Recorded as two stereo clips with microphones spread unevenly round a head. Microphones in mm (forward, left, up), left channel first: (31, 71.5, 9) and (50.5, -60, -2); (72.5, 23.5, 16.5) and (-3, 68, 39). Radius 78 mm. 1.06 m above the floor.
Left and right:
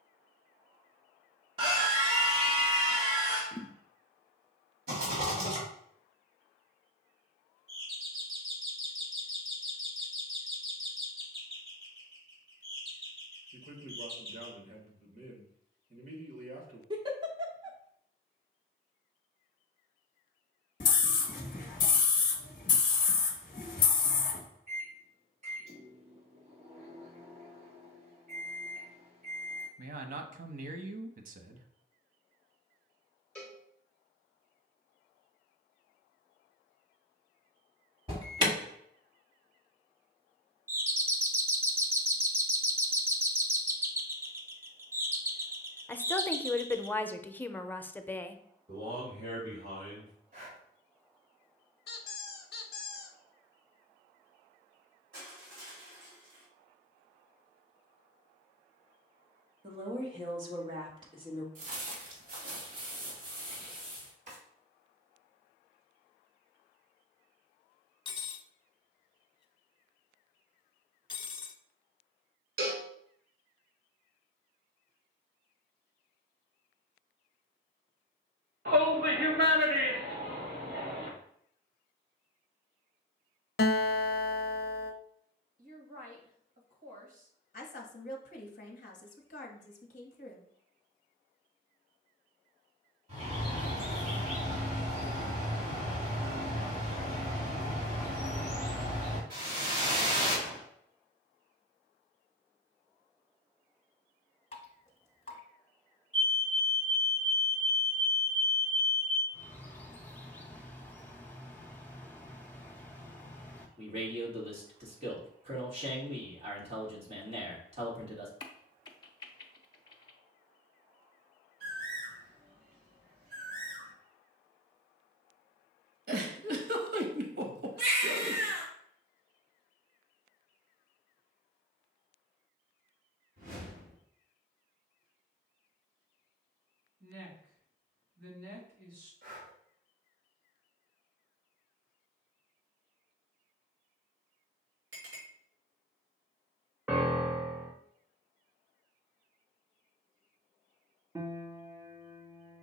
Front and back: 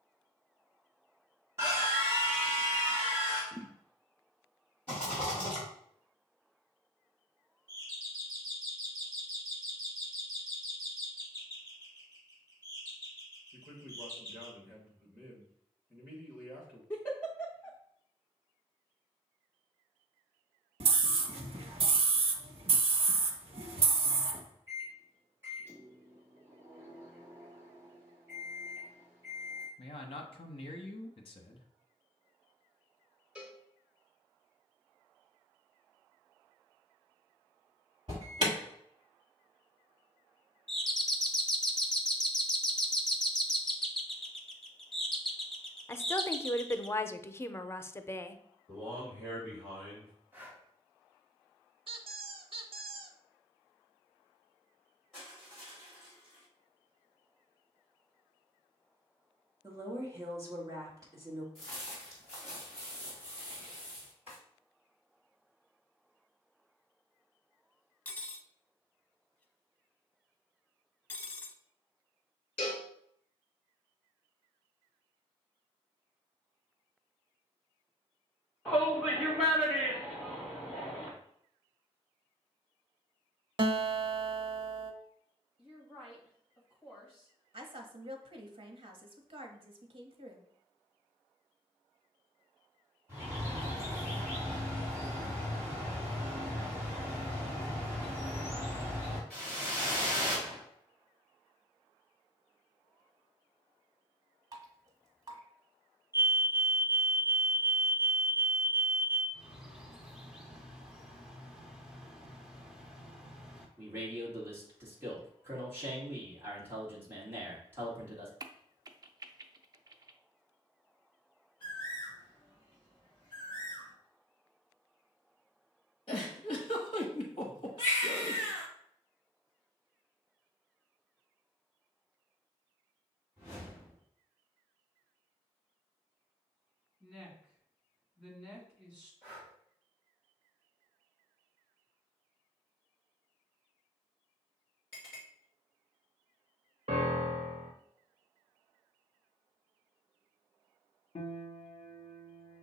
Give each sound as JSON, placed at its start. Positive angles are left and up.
{"t": 1.6, "sound": "a scream", "azimuth_deg": -140, "distance_m": 1.1}
{"t": 3.5, "sound": "a thud", "azimuth_deg": 75, "distance_m": 0.5}
{"t": 4.9, "sound": "a rattle", "azimuth_deg": -110, "distance_m": 2.5}
{"t": 7.7, "sound": "a doorbell", "azimuth_deg": -150, "distance_m": 1.4}
{"t": 13.5, "sound": "a man speaking", "azimuth_deg": -115, "distance_m": 1.5}
{"t": 16.9, "sound": "a giggle", "azimuth_deg": -120, "distance_m": 0.6}
{"t": 20.8, "sound": "a scream", "azimuth_deg": 140, "distance_m": 0.8}
{"t": 24.7, "sound": "a microwave", "azimuth_deg": -135, "distance_m": 1.4}
{"t": 29.8, "sound": "a man speaking", "azimuth_deg": -60, "distance_m": 0.7}
{"t": 33.4, "sound": "a cowbell", "azimuth_deg": 155, "distance_m": 0.8}
{"t": 38.1, "sound": "an alarm", "azimuth_deg": -150, "distance_m": 1.5}
{"t": 40.7, "sound": "a doorbell", "azimuth_deg": -65, "distance_m": 0.6}
{"t": 45.9, "sound": "a woman speaking", "azimuth_deg": 20, "distance_m": 0.5}
{"t": 48.7, "sound": "a man speaking", "azimuth_deg": -135, "distance_m": 2.5}
{"t": 50.3, "sound": "breathing", "azimuth_deg": -125, "distance_m": 0.9}
{"t": 51.9, "sound": "a squeak", "azimuth_deg": 130, "distance_m": 0.7}
{"t": 55.1, "sound": "crushing", "azimuth_deg": -120, "distance_m": 2.5}
{"t": 59.6, "sound": "a woman speaking", "azimuth_deg": -145, "distance_m": 1.1}
{"t": 61.5, "sound": "footsteps", "azimuth_deg": -90, "distance_m": 1.6}
{"t": 64.3, "sound": "a drawer", "azimuth_deg": -130, "distance_m": 2.0}
{"t": 68.0, "sound": "cutlery clinking", "azimuth_deg": 45, "distance_m": 0.7}
{"t": 72.6, "sound": "a cowbell", "azimuth_deg": -90, "distance_m": 1.4}
{"t": 78.7, "sound": "a shout", "azimuth_deg": -110, "distance_m": 2.0}
{"t": 83.6, "sound": "a guitar", "azimuth_deg": 125, "distance_m": 0.6}
{"t": 85.6, "sound": "a woman speaking", "azimuth_deg": -110, "distance_m": 1.9}
{"t": 87.5, "sound": "a woman speaking", "azimuth_deg": 140, "distance_m": 1.0}
{"t": 93.1, "sound": "a bird", "azimuth_deg": -130, "distance_m": 3.0}
{"t": 99.3, "sound": "a whoosh", "azimuth_deg": -120, "distance_m": 2.5}
{"t": 104.5, "sound": "dripping", "azimuth_deg": 135, "distance_m": 1.1}
{"t": 106.1, "sound": "a fire alarm", "azimuth_deg": -150, "distance_m": 1.5}
{"t": 109.3, "sound": "a bird", "azimuth_deg": 125, "distance_m": 0.6}
{"t": 113.8, "sound": "a man speaking", "azimuth_deg": -135, "distance_m": 1.7}
{"t": 118.4, "sound": "a crack", "azimuth_deg": 135, "distance_m": 0.5}
{"t": 121.6, "sound": "a bird", "azimuth_deg": -110, "distance_m": 2.5}
{"t": 126.1, "sound": "a giggle", "azimuth_deg": -85, "distance_m": 0.9}
{"t": 127.8, "sound": "a baby crying", "azimuth_deg": -155, "distance_m": 1.4}
{"t": 133.4, "sound": "a whoosh", "azimuth_deg": -125, "distance_m": 2.5}
{"t": 137.0, "sound": "a woman speaking", "azimuth_deg": -105, "distance_m": 2.5}
{"t": 139.2, "sound": "breathing", "azimuth_deg": -115, "distance_m": 1.5}
{"t": 144.9, "sound": "a clink", "azimuth_deg": -100, "distance_m": 2.5}
{"t": 146.9, "sound": "a piano", "azimuth_deg": -165, "distance_m": 0.7}
{"t": 151.2, "sound": "a piano", "azimuth_deg": -10, "distance_m": 0.6}